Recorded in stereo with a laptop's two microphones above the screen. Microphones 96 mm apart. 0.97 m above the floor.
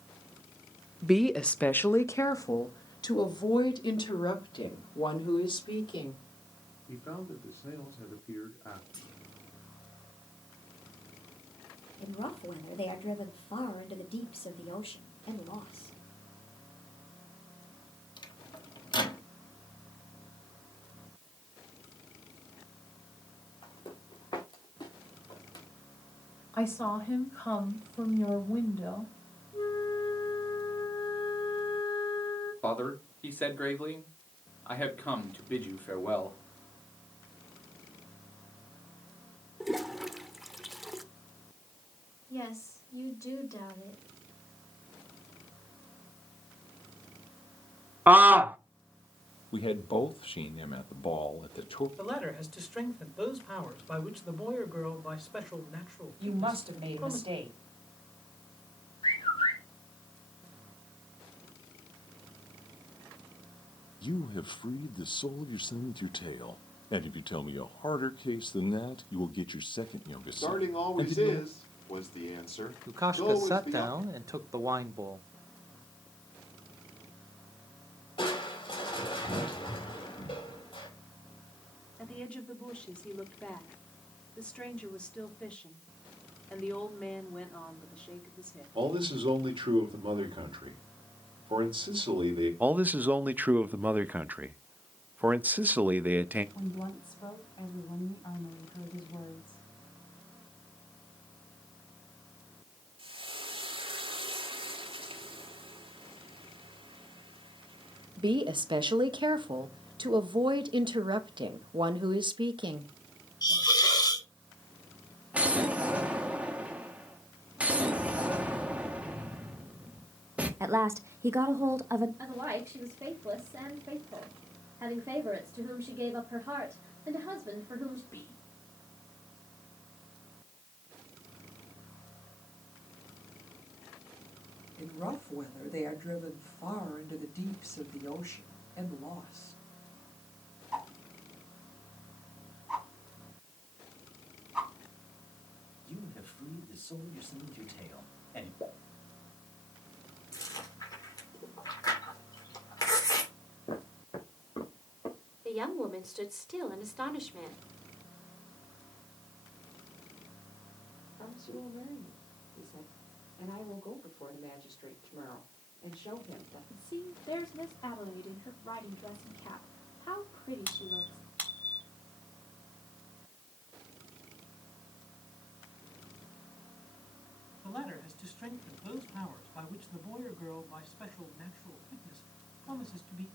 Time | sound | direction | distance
1.0 | a woman speaking | 10° right (ahead or behind) | 0.7 m
6.9 | a man speaking | 30° left (ahead or behind) | 2 m
8.9 | a clunk | 45° left (ahead or behind) | 5 m
12.0 | a woman speaking | 75° left (ahead or behind) | 1.4 m
18.2 | a microwave | 50° left (ahead or behind) | 1.2 m
23.6 | footsteps | 55° left (ahead or behind) | 4 m
26.5 | a woman speaking | 25° left (ahead or behind) | 5 m
29.5 | a flute | 60° left (ahead or behind) | 1.8 m
32.6 | a man speaking | 20° left (ahead or behind) | 3 m
39.6 | a toilet flushing | centre (ahead or behind) | 0.8 m
42.3 | a woman speaking | 35° left (ahead or behind) | 3.5 m
48.1 | a scream | 20° right (ahead or behind) | 0.5 m
49.5 | a man speaking | 70° left (ahead or behind) | 0.8 m
52.0 | a man speaking | 5° left (ahead or behind) | 4 m
56.2 | a woman speaking | 75° right (ahead or behind) | 2.5 m
59.0 | a bird | 60° left (ahead or behind) | 2.5 m
64.0 | a man speaking | 55° left (ahead or behind) | 0.6 m
70.4 | a man speaking | 80° left | 1.8 m
72.9 | a man speaking | 35° right (ahead or behind) | 0.8 m
78.2 | crushing | 60° left (ahead or behind) | 3.5 m
82.0 | a woman speaking | 10° left (ahead or behind) | 3 m
88.8 | a man speaking | 60° right (ahead or behind) | 2 m
92.6 | a man speaking | 15° right (ahead or behind) | 0.6 m
96.5 | a woman speaking | 55° left (ahead or behind) | 5 m
103.0 | frying | 70° right (ahead or behind) | 2 m
108.2 | a woman speaking | 55° right (ahead or behind) | 1.1 m
113.4 | a hiss | 45° left (ahead or behind) | 1.6 m
115.3 | an explosion | 15° right (ahead or behind) | 1.4 m
120.6 | a woman speaking | 30° right (ahead or behind) | 0.8 m
122.2 | a woman speaking | 25° right (ahead or behind) | 1.8 m
128.1 | whispering | 25° left (ahead or behind) | 1.2 m
134.8 | a woman speaking | 30° left (ahead or behind) | 5 m
140.7 | a whoosh | 5° right (ahead or behind) | 2.5 m
145.8 | a man speaking | 20° left (ahead or behind) | 5.5 m
148.6 | a pop | 40° left (ahead or behind) | 2.5 m
150.3 | chewing | 40° left (ahead or behind) | 3.5 m
153.7 | footsteps | 60° left (ahead or behind) | 3 m
155.4 | a woman speaking | centre (ahead or behind) | 3 m
161.2 | a woman speaking | 60° left (ahead or behind) | 3 m
166.7 | a woman speaking | 50° left (ahead or behind) | 2 m
170.7 | a squeak | 20° left (ahead or behind) | 3.5 m
177.6 | a man speaking | 10° left (ahead or behind) | 5.5 m